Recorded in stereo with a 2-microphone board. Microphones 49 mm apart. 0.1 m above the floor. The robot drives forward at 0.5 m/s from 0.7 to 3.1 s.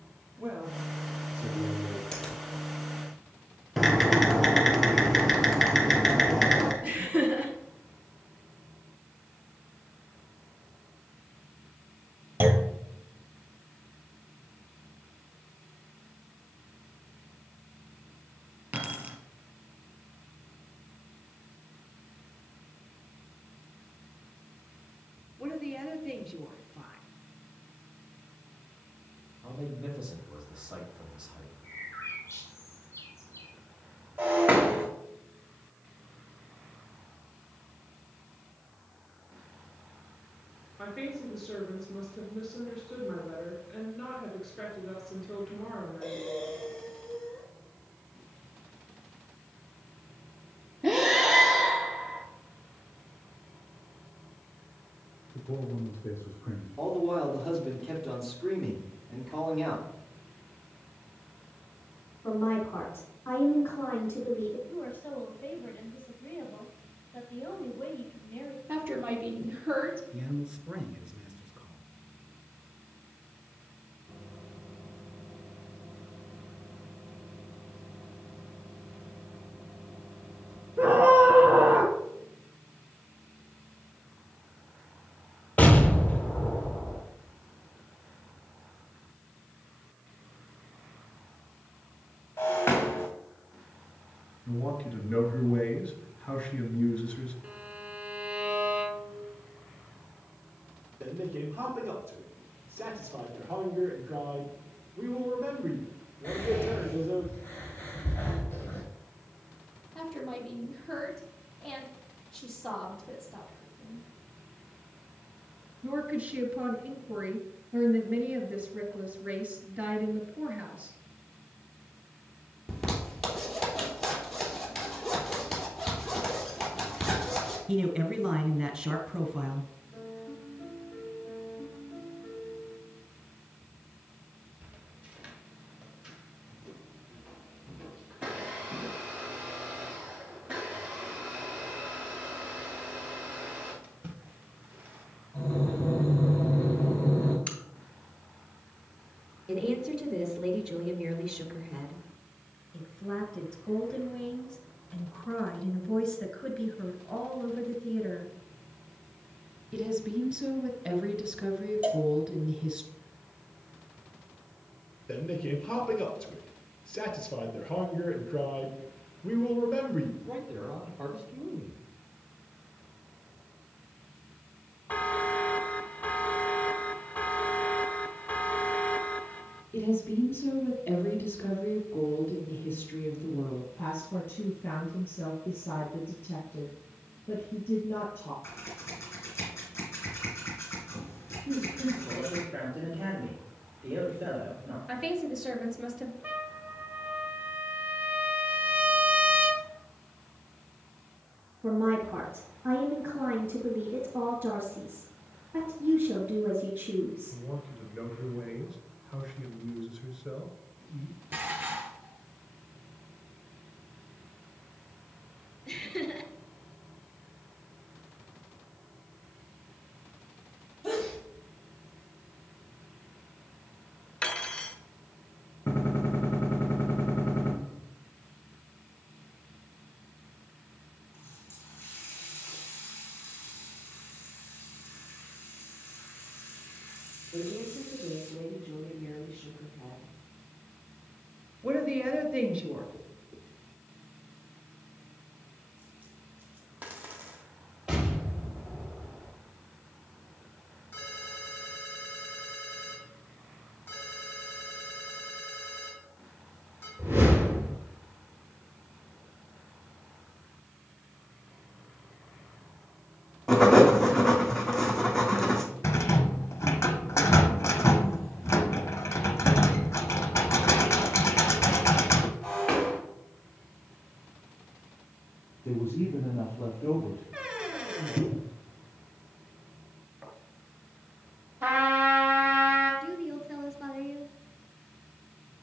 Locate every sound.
0.4 s a man speaking: 30° right (ahead or behind), 3 m; by 2.0 s 35° right (ahead or behind), 2.5 m
2.1 s a finger snap: 15° left (ahead or behind), 2.5 m
3.8 s typing on a keyboard: centre (ahead or behind), 1.6 m
6.8 s laughter: 30° right (ahead or behind), 4 m
12.4 s a clunk: 55° right (ahead or behind), 1.2 m
18.7 s keys jangling: 40° right (ahead or behind), 1.3 m
25.4 s a woman speaking: 5° right (ahead or behind), 1.5 m
29.4 s a man speaking: 20° right (ahead or behind), 3.5 m
31.6 s a bird: 65° left (ahead or behind), 1.3 m
34.2 s breaking glass: 40° right (ahead or behind), 2.5 m
40.8 s a woman speaking: 5° left (ahead or behind), 2 m
46.0 s breathing: 15° left (ahead or behind), 1.6 m
50.8 s breathing: 10° right (ahead or behind), 1.1 m
55.3 s a man speaking: 60° left (ahead or behind), 4.5 m
56.8 s a man speaking: centre (ahead or behind), 3.5 m
62.2 s a woman speaking: 55° left (ahead or behind), 4 m
64.7 s a woman speaking: 40° left (ahead or behind), 2.5 m
68.7 s a woman speaking: 45° right (ahead or behind), 2 m
70.1 s a man speaking: 20° right (ahead or behind), 1.1 m
74.1 s a microwave: 15° right (ahead or behind), 2.0 m
80.8 s a scream: 45° right (ahead or behind), 1.7 m
85.6 s an explosion: 35° left (ahead or behind), 1.3 m
92.4 s breaking glass: 55° left (ahead or behind), 2.5 m
94.5 s a man speaking: 25° left (ahead or behind), 1.8 m
97.4 s a violin: 30° right (ahead or behind), 1.0 m
101.0 s a man speaking: 55° right (ahead or behind), 4 m
106.2 s whispering: 40° left (ahead or behind), 3.5 m
110.0 s a woman speaking: 10° left (ahead or behind), 3 m
115.8 s a woman speaking: 40° right (ahead or behind), 2 m
122.7 s a zipper: 10° left (ahead or behind), 3.5 m
127.7 s a man speaking: 20° right (ahead or behind), 1.2 m
129.9 s a piano: 40° left (ahead or behind), 4 m
134.6 s footsteps: 40° right (ahead or behind), 1.7 m; by 139.0 s centre (ahead or behind), 6 m
138.1 s a blender: 25° right (ahead or behind), 2.5 m
143.8 s a splash: 50° right (ahead or behind), 2.0 m
145.3 s breathing: 40° left (ahead or behind), 3 m
147.5 s a crack: 25° left (ahead or behind), 1.3 m
149.5 s a woman speaking: 15° right (ahead or behind), 1.8 m
152.7 s a woman speaking: 15° left (ahead or behind), 1.5 m
159.7 s a woman speaking: 20° right (ahead or behind), 1.2 m
161.8 s a cowbell: 25° right (ahead or behind), 0.9 m
165.1 s a man speaking: 15° left (ahead or behind), 1.6 m
170.2 s a man speaking: 30° right (ahead or behind), 2 m
174.9 s a buzzer: 30° left (ahead or behind), 0.5 m
179.7 s a woman speaking: 50° left (ahead or behind), 3 m
183.8 s a woman speaking: 50° left (ahead or behind), 2 m
188.4 s scissors: 65° left (ahead or behind), 3 m
191.5 s a man speaking: 55° right (ahead or behind), 3.5 m
194.9 s a woman speaking: 10° right (ahead or behind), 2.5 m
196.2 s a trumpet: 45° right (ahead or behind), 1.0 m
201.6 s a woman speaking: 45° right (ahead or behind), 2 m
207.3 s a man speaking: 10° right (ahead or behind), 1.3 m
211.3 s dishes clattering: 45° right (ahead or behind), 1.2 m
215.7 s laughter: 5° left (ahead or behind), 1.3 m
220.8 s a sneeze: 5° left (ahead or behind), 3.5 m
224.2 s cutlery clinking: 20° left (ahead or behind), 1.0 m
225.7 s a gunshot: 65° left (ahead or behind), 4 m
231.1 s a running tap: 50° left (ahead or behind), 3.5 m
237.3 s a woman speaking: 15° left (ahead or behind), 3.5 m
241.6 s a woman speaking: 25° right (ahead or behind), 1.8 m
242.9 s a dropped coin: 35° right (ahead or behind), 1.7 m
247.9 s an explosion: 15° right (ahead or behind), 3 m
250.9 s a ringtone: 55° left (ahead or behind), 3 m
257.0 s a whoosh: 60° right (ahead or behind), 3.5 m
263.5 s writing: 10° left (ahead or behind), 1.8 m
265.8 s a rattle: 75° left (ahead or behind), 0.8 m
272.4 s breaking glass: 20° left (ahead or behind), 3 m
275.6 s a man speaking: 60° left (ahead or behind), 4 m
277.3 s a squeak: 25° right (ahead or behind), 1.2 m
281.6 s a trumpet: 45° right (ahead or behind), 2 m
283.0 s a woman speaking: 5° right (ahead or behind), 1.4 m